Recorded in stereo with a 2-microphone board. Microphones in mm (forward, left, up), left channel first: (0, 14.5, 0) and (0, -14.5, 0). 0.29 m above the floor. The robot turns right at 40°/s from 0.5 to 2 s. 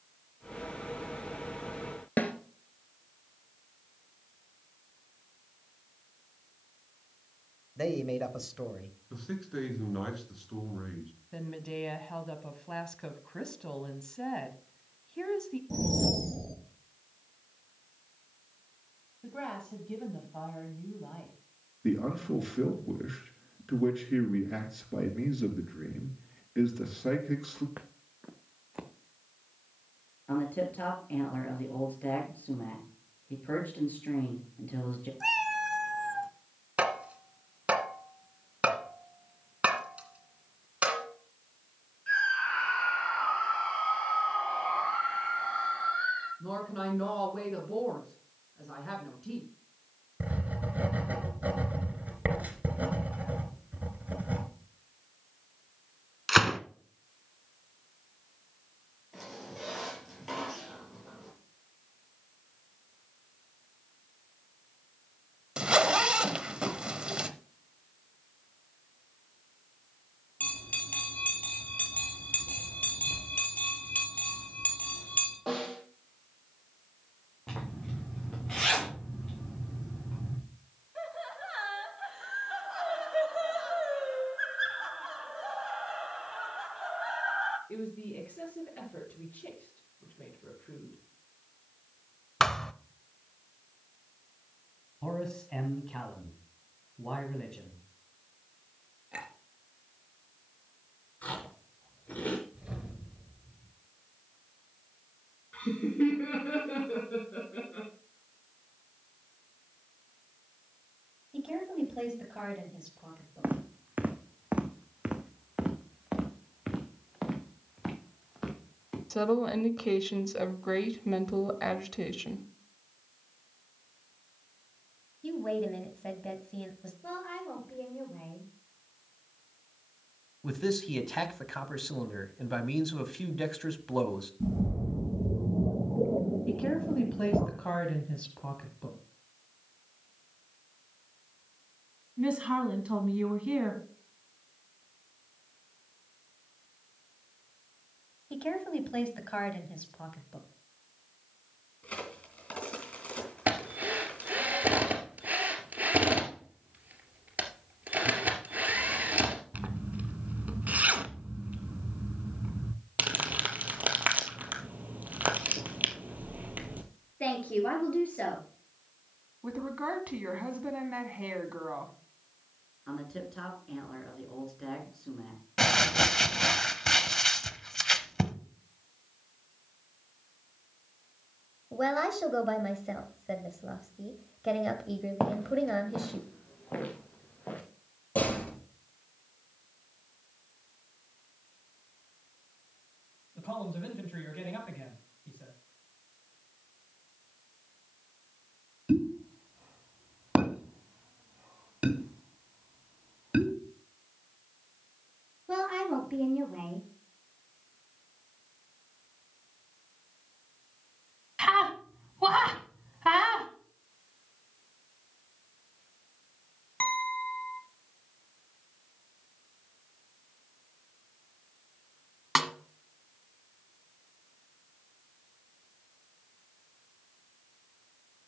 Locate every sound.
2.2 s a snare drum: 80° left, 1.4 m
7.8 s a man speaking: 10° right (ahead or behind), 1.0 m
9.1 s a man speaking: 5° left (ahead or behind), 3.5 m
11.3 s a woman speaking: 20° left (ahead or behind), 1.5 m
15.7 s a whoosh: 10° left (ahead or behind), 4 m
19.2 s a woman speaking: 25° left (ahead or behind), 1.9 m
21.8 s a man speaking: centre (ahead or behind), 4 m
27.8 s footsteps: 55° right (ahead or behind), 1.0 m; by 28.9 s 25° right (ahead or behind), 1.5 m
30.3 s a man speaking: 80° left, 4.5 m
35.2 s a cat meowing: 10° right (ahead or behind), 1.3 m
36.8 s tapping: 50° right (ahead or behind), 2.5 m
42.1 s a scream: 40° left (ahead or behind), 4 m
46.4 s a woman speaking: 10° left (ahead or behind), 3.5 m
50.2 s writing: 70° right (ahead or behind), 2.5 m
56.3 s a gunshot: centre (ahead or behind), 1.0 m
59.1 s a squeak: centre (ahead or behind), 5.5 m
65.6 s a zipper: 35° right (ahead or behind), 1.1 m
70.4 s a bell: 85° left, 3 m
75.5 s a snare drum: centre (ahead or behind), 7.5 m
77.5 s a zipper: 20° left (ahead or behind), 6 m
81.0 s laughter: 10° right (ahead or behind), 2 m
87.7 s a woman speaking: 70° left (ahead or behind), 5 m
92.4 s a thud: 15° left (ahead or behind), 0.5 m
95.0 s a man speaking: 20° left (ahead or behind), 2.0 m
99.1 s a clink: 35° right (ahead or behind), 4 m
101.2 s chewing: 65° left (ahead or behind), 5 m
102.5 s a whoosh: 35° right (ahead or behind), 5 m
105.5 s laughter: 60° left (ahead or behind), 3.5 m
111.3 s a woman speaking: 30° right (ahead or behind), 7.5 m
113.4 s footsteps: 75° right (ahead or behind), 1.4 m; by 119.0 s 15° left (ahead or behind), 3 m
119.1 s a woman speaking: 5° left (ahead or behind), 1.0 m
125.2 s a woman speaking: 35° left (ahead or behind), 2 m
127.0 s a woman speaking: 70° left (ahead or behind), 6 m
130.4 s a man speaking: 10° left (ahead or behind), 1.4 m
134.4 s a splash: 45° right (ahead or behind), 4.5 m
136.5 s a woman speaking: 40° left (ahead or behind), 1.6 m
142.2 s a woman speaking: 45° right (ahead or behind), 2.5 m
148.3 s a woman speaking: 50° left (ahead or behind), 1.8 m
151.8 s a crack: 55° left (ahead or behind), 3 m
153.5 s a drill: 80° right, 2 m
159.5 s a zipper: 80° right, 0.8 m
163.0 s crumpling: 85° right, 1.3 m
167.2 s a woman speaking: 65° left (ahead or behind), 5 m
169.4 s a woman speaking: 60° right (ahead or behind), 2 m
172.9 s a man speaking: 15° left (ahead or behind), 4.5 m
175.6 s crumpling: 15° left (ahead or behind), 0.7 m
181.7 s a woman speaking: 10° right (ahead or behind), 1.1 m
185.2 s footsteps: 15° left (ahead or behind), 3 m; by 187.6 s 75° left (ahead or behind), 4 m
188.2 s a door slam: 70° left (ahead or behind), 6 m
193.3 s a man speaking: 70° left (ahead or behind), 6 m
198.9 s a pop: 55° right (ahead or behind), 2.5 m
205.5 s a woman speaking: 25° right (ahead or behind), 5.5 m
211.4 s a scream: 30° right (ahead or behind), 2 m
216.8 s a clink: 55° left (ahead or behind), 1.7 m
222.3 s a snare drum: 10° right (ahead or behind), 0.9 m